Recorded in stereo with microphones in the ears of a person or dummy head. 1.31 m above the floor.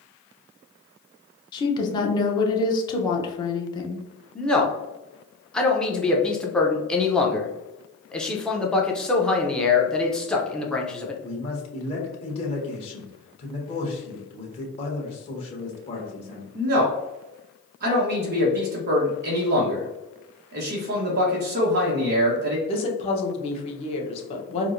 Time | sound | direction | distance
1.5 | a woman speaking | 20° left (ahead or behind) | 0.8 m
4.3 | a man speaking | 5° left (ahead or behind) | 0.6 m
11.2 | a man speaking | 30° left (ahead or behind) | 1.2 m
16.6 | a man speaking | 45° right (ahead or behind) | 1.1 m
22.7 | a woman speaking | 30° left (ahead or behind) | 0.9 m